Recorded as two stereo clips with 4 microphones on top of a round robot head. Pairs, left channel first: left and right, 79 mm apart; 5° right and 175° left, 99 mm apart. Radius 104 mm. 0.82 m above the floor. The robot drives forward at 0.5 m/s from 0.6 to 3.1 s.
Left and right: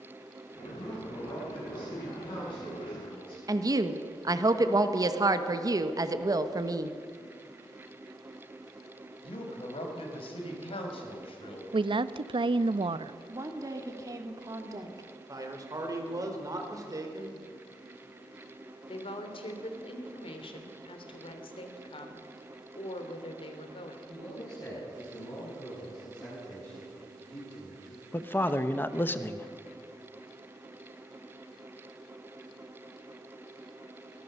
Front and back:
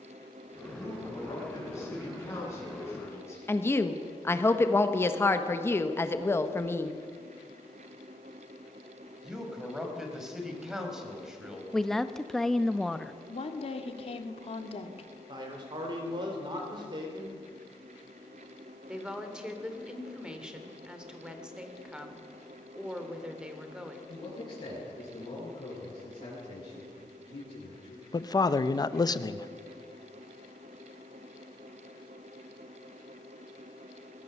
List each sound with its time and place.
0.7 s a man speaking: 50° left, 8 m; by 3.4 s 60° left, 7 m
3.5 s a woman speaking: 65° right, 1.4 m
9.2 s a man speaking: 90° left, 4.5 m
11.7 s a woman speaking: 90° right, 0.8 m
13.3 s a woman speaking: 35° right, 1.9 m
15.3 s a man speaking: 135° right, 4 m
18.9 s a woman speaking: 90° left, 3 m
24.1 s a man speaking: 35° left, 8 m
28.1 s a man speaking: 30° left, 1.0 m